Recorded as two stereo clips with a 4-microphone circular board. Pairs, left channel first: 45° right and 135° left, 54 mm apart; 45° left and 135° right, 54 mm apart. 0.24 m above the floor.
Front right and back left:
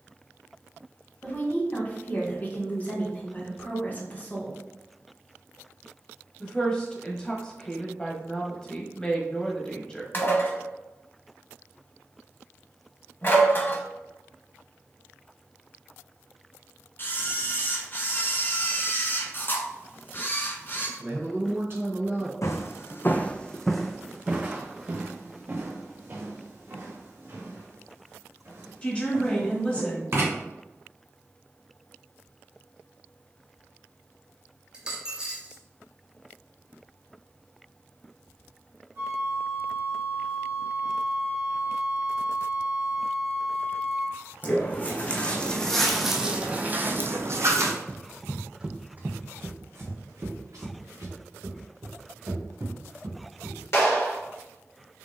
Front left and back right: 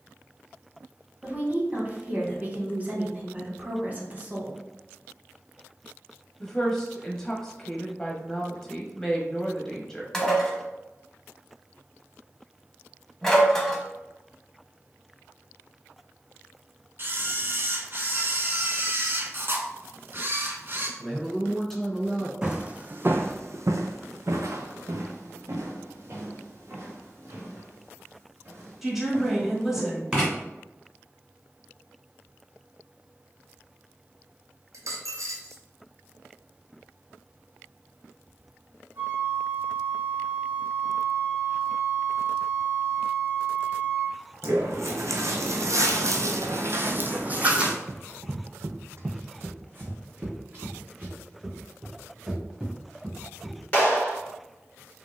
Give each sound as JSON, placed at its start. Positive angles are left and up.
{"t": 1.2, "sound": "a woman speaking", "azimuth_deg": -90, "distance_m": 1.5}
{"t": 6.4, "sound": "a woman speaking", "azimuth_deg": -15, "distance_m": 0.9}
{"t": 10.1, "sound": "dishes clattering", "azimuth_deg": -30, "distance_m": 0.9}
{"t": 17.0, "sound": "a camera shutter", "azimuth_deg": -90, "distance_m": 0.9}
{"t": 21.0, "sound": "a man speaking", "azimuth_deg": 130, "distance_m": 2.0}
{"t": 22.4, "sound": "footsteps", "azimuth_deg": -60, "distance_m": 0.6}
{"t": 28.8, "sound": "a woman speaking", "azimuth_deg": -60, "distance_m": 1.3}
{"t": 30.1, "sound": "writing", "azimuth_deg": 150, "distance_m": 1.8}
{"t": 34.7, "sound": "a dropped coin", "azimuth_deg": -150, "distance_m": 1.1}
{"t": 39.0, "sound": "a flute", "azimuth_deg": 175, "distance_m": 1.5}
{"t": 44.4, "sound": "footsteps", "azimuth_deg": -105, "distance_m": 1.2}
{"t": 47.9, "sound": "running footsteps", "azimuth_deg": -120, "distance_m": 0.7}
{"t": 53.7, "sound": "a clap", "azimuth_deg": -15, "distance_m": 1.9}